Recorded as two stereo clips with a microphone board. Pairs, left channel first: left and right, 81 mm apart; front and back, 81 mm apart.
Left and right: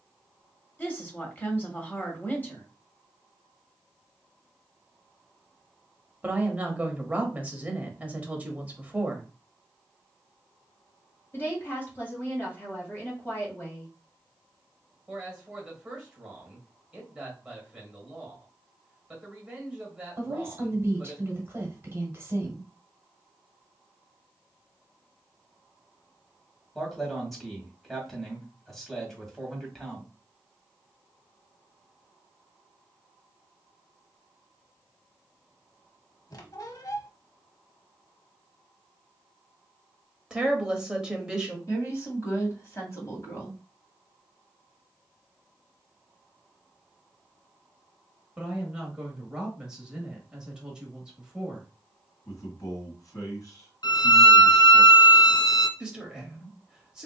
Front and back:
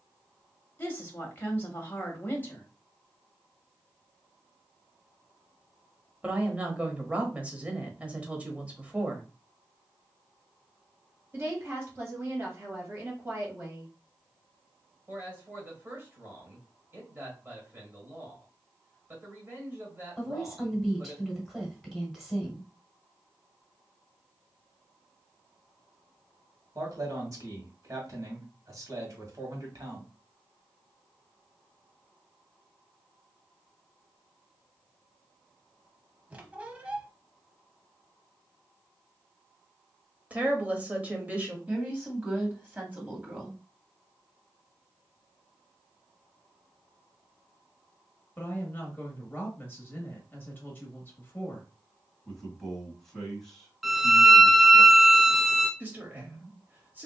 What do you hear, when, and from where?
0.8 s a woman speaking: 45° left, 1.2 m
6.2 s a woman speaking: 135° right, 0.9 m
11.3 s a woman speaking: 135° left, 2 m
15.1 s a man speaking: 160° right, 1.6 m
20.2 s a woman speaking: 95° right, 1.5 m
26.8 s a man speaking: 175° left, 1.5 m
36.3 s a squeak: 110° left, 0.6 m
40.3 s a woman speaking: 155° right, 0.9 m
41.7 s a woman speaking: 120° left, 1.7 m
48.4 s a woman speaking: 20° right, 1.5 m
52.2 s a man speaking: 90° left, 1.8 m
53.8 s a violin: 90° left, 0.6 m
55.8 s a man speaking: 160° right, 1.0 m